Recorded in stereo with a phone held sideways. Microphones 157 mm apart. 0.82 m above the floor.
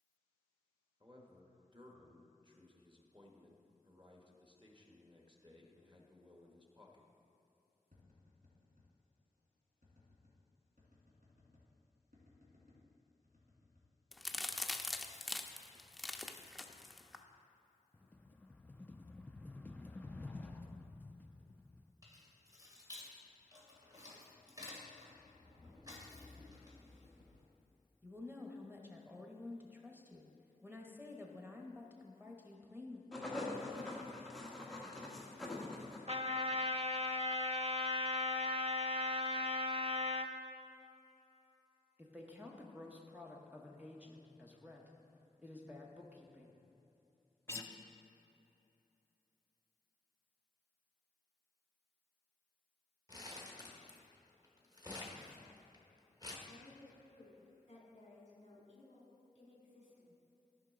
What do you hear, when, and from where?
1.0 s a man speaking: 35° right (ahead or behind), 1.1 m
7.9 s tapping: 75° right (ahead or behind), 2 m
14.1 s a crack: centre (ahead or behind), 0.5 m
17.9 s a rattle: 10° left (ahead or behind), 0.5 m
22.0 s keys jangling: 25° right (ahead or behind), 2 m
28.0 s a woman speaking: 15° right (ahead or behind), 1.0 m
33.1 s writing: 5° left (ahead or behind), 1.4 m
36.1 s a trumpet: 45° right (ahead or behind), 0.6 m
42.0 s a woman speaking: 10° right (ahead or behind), 1.0 m
47.5 s a guitar: 15° left (ahead or behind), 0.6 m
53.1 s crumpling: 25° right (ahead or behind), 1.2 m
56.5 s a woman speaking: 45° left (ahead or behind), 2.5 m